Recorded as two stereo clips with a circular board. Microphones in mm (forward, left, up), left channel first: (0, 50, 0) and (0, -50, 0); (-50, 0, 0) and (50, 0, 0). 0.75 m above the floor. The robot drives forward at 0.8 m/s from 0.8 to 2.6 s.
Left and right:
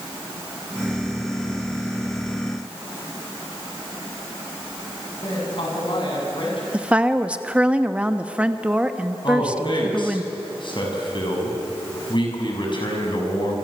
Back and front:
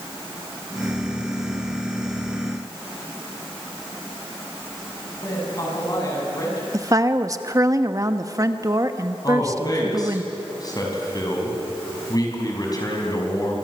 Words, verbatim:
The fire was curling around the front door and bursting oh, through the window. Said Phil, weakly returning the warm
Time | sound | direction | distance
5.2 | a woman speaking | 125° left | 8 m
6.7 | a woman speaking | 20° right | 1.2 m
9.2 | a man speaking | 130° left | 6.5 m